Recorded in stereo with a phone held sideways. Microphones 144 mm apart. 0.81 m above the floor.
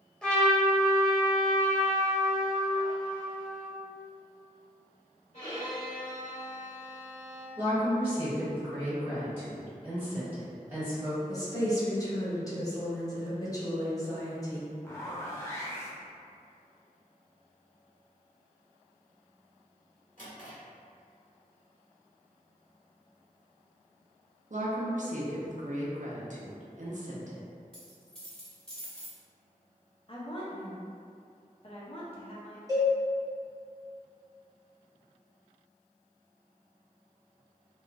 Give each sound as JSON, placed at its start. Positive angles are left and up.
{"t": 0.2, "sound": "a trumpet", "side_deg": 5, "distance_m": 0.7}
{"t": 5.3, "sound": "a violin", "side_deg": 50, "distance_m": 1.4}
{"t": 7.6, "sound": "a woman speaking", "side_deg": -10, "distance_m": 1.5}
{"t": 11.3, "sound": "a woman speaking", "side_deg": 25, "distance_m": 0.7}
{"t": 14.8, "sound": "a zipper", "side_deg": 15, "distance_m": 0.6}
{"t": 20.2, "sound": "a drawer", "side_deg": 65, "distance_m": 1.4}
{"t": 24.5, "sound": "a woman speaking", "side_deg": -60, "distance_m": 0.6}
{"t": 27.7, "sound": "a dropped coin", "side_deg": 5, "distance_m": 1.2}
{"t": 30.1, "sound": "a woman speaking", "side_deg": 40, "distance_m": 0.6}
{"t": 32.7, "sound": "a cowbell", "side_deg": -25, "distance_m": 1.1}